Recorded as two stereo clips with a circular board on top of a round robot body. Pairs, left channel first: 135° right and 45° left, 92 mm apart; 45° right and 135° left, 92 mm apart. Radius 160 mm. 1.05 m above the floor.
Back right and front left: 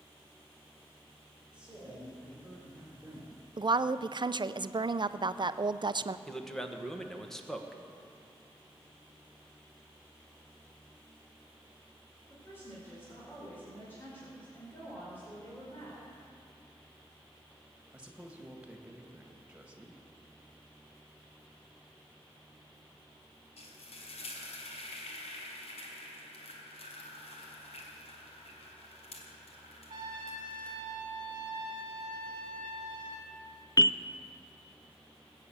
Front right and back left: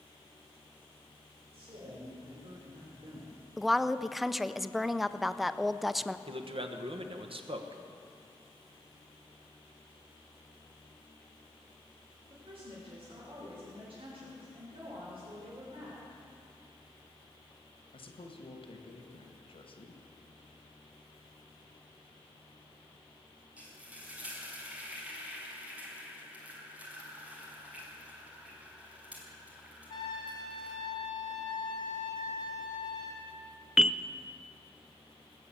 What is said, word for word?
The Guadalupe country is burning up about that old Dutchman. He looked around the room and no one spoke. The personages are always in their tantrums and go on as though they were mad. I suppose you won't take it in there, Jesse.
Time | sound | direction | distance
1.5 | a man speaking | 125° left | 5.5 m
3.6 | a woman speaking | 45° left | 0.6 m
6.3 | a man speaking | 140° left | 1.5 m
12.3 | a woman speaking | 155° left | 4 m
17.9 | a man speaking | 35° right | 1.9 m
23.6 | frying | 150° right | 1.3 m
29.9 | a trumpet | 10° right | 1.2 m
33.8 | a bell | 145° right | 0.6 m